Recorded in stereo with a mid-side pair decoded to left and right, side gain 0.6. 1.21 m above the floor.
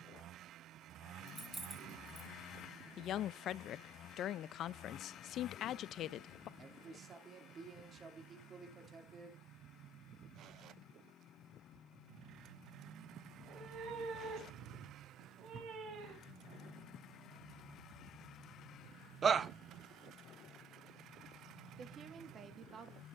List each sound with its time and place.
1.3 s keys jangling: 10° right, 2 m
3.0 s a woman speaking: 55° left, 0.6 m
6.6 s a man speaking: 30° right, 2.5 m
13.3 s a cat meowing: 55° right, 3.5 m
19.2 s a shout: 30° right, 1.0 m
21.8 s a woman speaking: 40° right, 1.9 m